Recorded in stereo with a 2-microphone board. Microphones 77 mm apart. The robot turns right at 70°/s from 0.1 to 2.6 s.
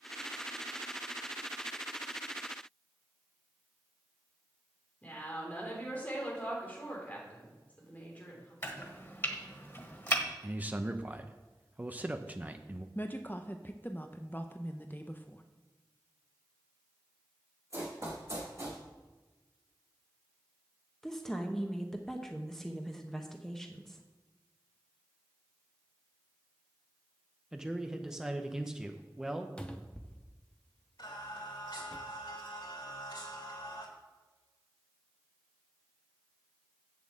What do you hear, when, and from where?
5.0 s a woman speaking: 20° left (ahead or behind), 3.5 m
8.6 s chopping: 30° left (ahead or behind), 1.3 m
10.4 s a man speaking: 20° right (ahead or behind), 0.6 m
12.9 s a woman speaking: 25° left (ahead or behind), 0.6 m
17.7 s running footsteps: 40° right (ahead or behind), 5 m; by 18.8 s 35° right (ahead or behind), 4.5 m
21.0 s a woman speaking: 5° left (ahead or behind), 0.9 m
27.5 s a man speaking: 10° right (ahead or behind), 0.9 m
29.6 s a cupboard door: 15° left (ahead or behind), 0.8 m
31.0 s singing: 75° left (ahead or behind), 2.5 m